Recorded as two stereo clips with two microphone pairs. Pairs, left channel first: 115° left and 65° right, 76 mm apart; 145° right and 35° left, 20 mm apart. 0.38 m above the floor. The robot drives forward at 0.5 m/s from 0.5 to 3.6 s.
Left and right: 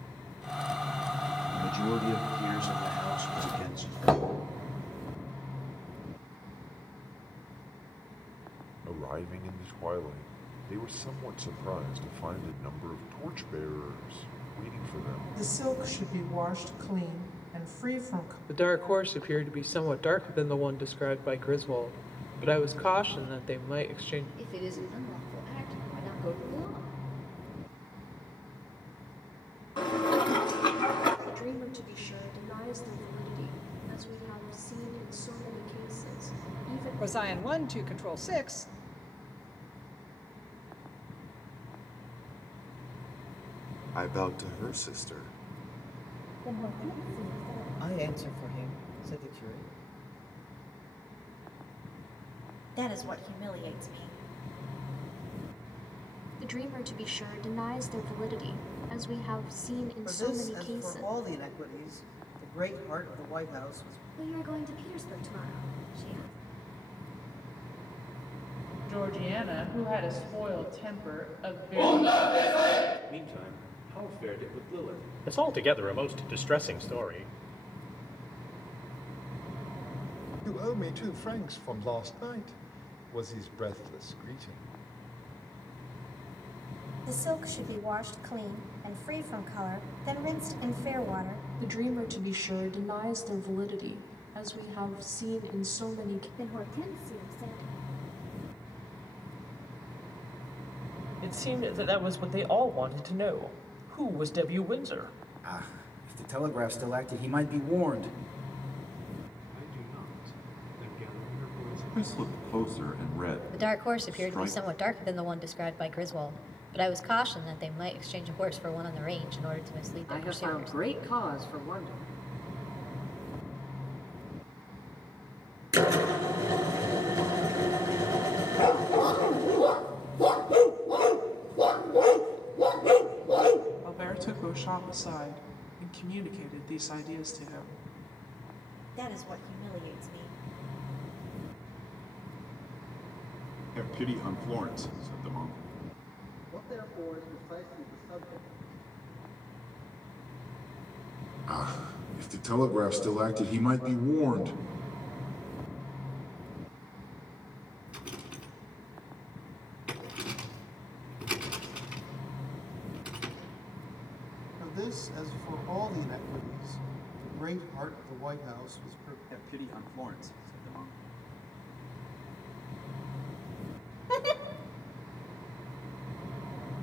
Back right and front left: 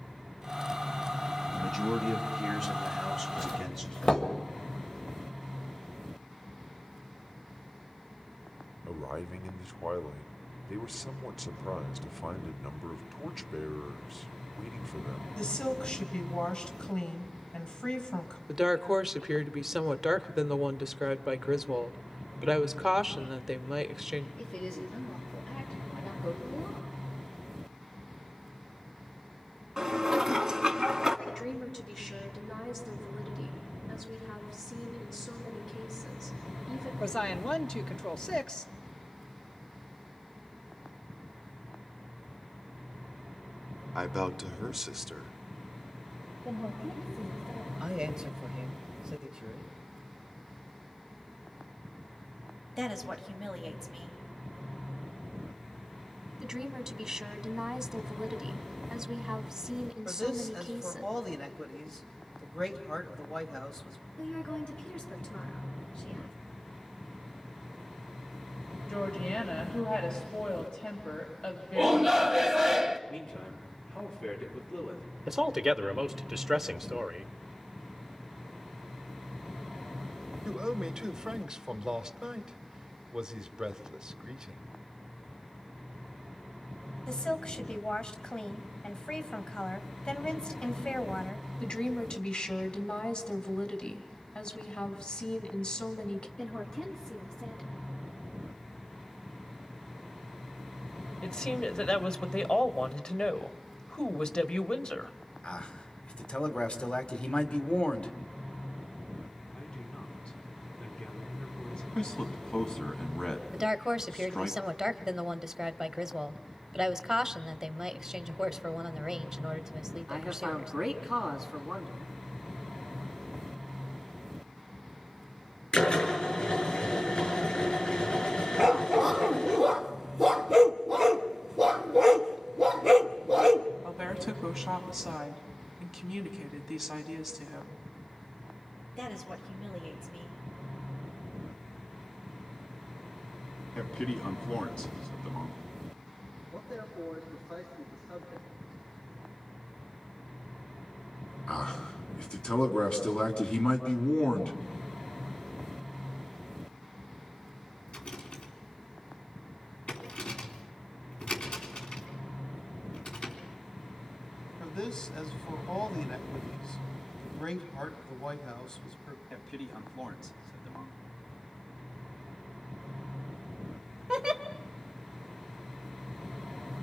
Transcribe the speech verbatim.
The majority of peers in the House was against it. Arriving in the twilight, they were somewhat surprised to find a number of torchbearers waiting for them. The silk should be washed clean and free from... The dark horse appeared to be somewhat darker than the one described by Griswold, but I was cautioned that they might exchange... If it is an unlawful act, why not go to law? The dreamer, to be sure, denies their validity, as we have seen in so many cases. Even... For Zion one to Control six... I bowed to her sister. I answer for him, said the jury. That is what humiliates me. The dreamer, to be sure, denies their validity, as we have seen in for so this, many as cases. For all the inequities, the great heart of the White House was... Well, you're going to Petersburg tomorrow, she asked. Georgiana, who had a spoiled temper, a very... Meantime, how fared it with Lilith? It's altogether a most distressing story. You owe me two francs from last night, was his breathless greeting. The silk should be washed clean and free from color, then rinsed in fair water. The dreamer, to be sure, denies their validity, as we have seen in so many... Then Hortensia said... It seemed that that was what they all wanted to know. Who was W. Windsor? Ah, if the telegraph still acted, he might be warned. I do not. Then gathering her voice, I slipped closer and read. The dark horse appeared to be somewhat darker than the one described by Griswold, but I was cautioned that they might exchange a horse for one on the range in order to mislead their pursuers. I have found great cause for wonder. Alberto shot aside and communicated these ideas to him. That is what humiliates me. Have pity on Florence, said the monk. What therefore is precisely the subject? Ah, if the telegraph still acted, he might be warned. As for all the inequities, the great heart of the White House was perfect. Have pity on Florence, said the monk.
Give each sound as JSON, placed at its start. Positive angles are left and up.
{"t": 1.5, "sound": "a man speaking", "azimuth_deg": 135, "distance_m": 5.0}
{"t": 3.4, "sound": "a doorbell", "azimuth_deg": -165, "distance_m": 2.5}
{"t": 8.9, "sound": "a man speaking", "azimuth_deg": -35, "distance_m": 0.8}
{"t": 15.4, "sound": "a woman speaking", "azimuth_deg": -115, "distance_m": 3.5}
{"t": 18.5, "sound": "a woman speaking", "azimuth_deg": 65, "distance_m": 0.9}
{"t": 24.4, "sound": "a woman speaking", "azimuth_deg": -155, "distance_m": 8.0}
{"t": 29.8, "sound": "dishes clattering", "azimuth_deg": 110, "distance_m": 2.0}
{"t": 31.3, "sound": "a woman speaking", "azimuth_deg": 150, "distance_m": 7.0}
{"t": 37.0, "sound": "a woman speaking", "azimuth_deg": -160, "distance_m": 1.1}
{"t": 44.0, "sound": "a man speaking", "azimuth_deg": 100, "distance_m": 0.9}
{"t": 46.5, "sound": "a woman speaking", "azimuth_deg": 165, "distance_m": 8.0}
{"t": 47.8, "sound": "a man speaking", "azimuth_deg": 85, "distance_m": 2.5}
{"t": 52.8, "sound": "a woman speaking", "azimuth_deg": 130, "distance_m": 2.5}
{"t": 56.4, "sound": "a woman speaking", "azimuth_deg": 30, "distance_m": 1.2}
{"t": 60.0, "sound": "a man speaking", "azimuth_deg": 155, "distance_m": 2.5}
{"t": 64.2, "sound": "a woman speaking", "azimuth_deg": -165, "distance_m": 6.0}
{"t": 68.9, "sound": "a woman speaking", "azimuth_deg": -155, "distance_m": 2.5}
{"t": 71.8, "sound": "a shout", "azimuth_deg": 120, "distance_m": 1.8}
{"t": 73.1, "sound": "a man speaking", "azimuth_deg": -155, "distance_m": 8.5}
{"t": 75.3, "sound": "a man speaking", "azimuth_deg": 80, "distance_m": 1.2}
{"t": 80.5, "sound": "a man speaking", "azimuth_deg": 85, "distance_m": 1.5}
{"t": 87.1, "sound": "a woman speaking", "azimuth_deg": -105, "distance_m": 2.0}
{"t": 91.6, "sound": "a woman speaking", "azimuth_deg": -115, "distance_m": 3.0}
{"t": 96.4, "sound": "a woman speaking", "azimuth_deg": 160, "distance_m": 5.5}
{"t": 101.2, "sound": "a woman speaking", "azimuth_deg": -105, "distance_m": 1.4}
{"t": 105.4, "sound": "a man speaking", "azimuth_deg": -125, "distance_m": 1.7}
{"t": 109.5, "sound": "a man speaking", "azimuth_deg": -135, "distance_m": 3.5}
{"t": 112.0, "sound": "a man speaking", "azimuth_deg": 180, "distance_m": 3.0}
{"t": 113.5, "sound": "a woman speaking", "azimuth_deg": 30, "distance_m": 1.0}
{"t": 120.1, "sound": "a man speaking", "azimuth_deg": 125, "distance_m": 3.5}
{"t": 125.7, "sound": "a drill", "azimuth_deg": -110, "distance_m": 7.5}
{"t": 128.6, "sound": "a dog barking", "azimuth_deg": 125, "distance_m": 1.0}
{"t": 133.8, "sound": "a woman speaking", "azimuth_deg": 120, "distance_m": 3.5}
{"t": 139.0, "sound": "a woman speaking", "azimuth_deg": 165, "distance_m": 7.5}
{"t": 143.8, "sound": "a man speaking", "azimuth_deg": -160, "distance_m": 3.5}
{"t": 146.5, "sound": "a man speaking", "azimuth_deg": 155, "distance_m": 4.5}
{"t": 151.5, "sound": "a man speaking", "azimuth_deg": -150, "distance_m": 4.0}
{"t": 157.9, "sound": "a rattle", "azimuth_deg": -140, "distance_m": 3.5}
{"t": 164.6, "sound": "a man speaking", "azimuth_deg": -100, "distance_m": 1.7}
{"t": 169.3, "sound": "a man speaking", "azimuth_deg": 160, "distance_m": 2.5}
{"t": 174.1, "sound": "a giggle", "azimuth_deg": 90, "distance_m": 2.5}